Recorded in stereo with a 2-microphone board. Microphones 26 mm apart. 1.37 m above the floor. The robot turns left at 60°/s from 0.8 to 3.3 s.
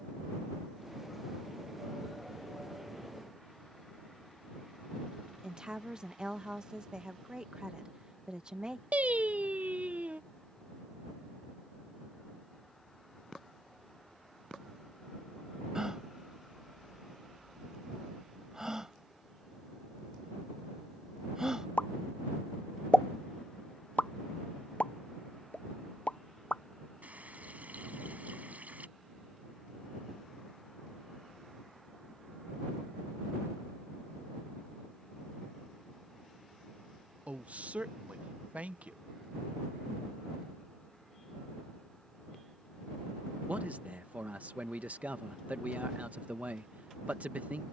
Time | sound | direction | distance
5.4 | a woman speaking | 35° right (ahead or behind) | ?
8.9 | singing | 75° right (ahead or behind) | ?
15.8 | a gasp | 20° right (ahead or behind) | ?
21.8 | a pop | 60° left (ahead or behind) | ?
27.0 | a running tap | 85° right | ?
37.3 | a woman speaking | 65° right (ahead or behind) | ?
43.5 | a man speaking | 80° right | ?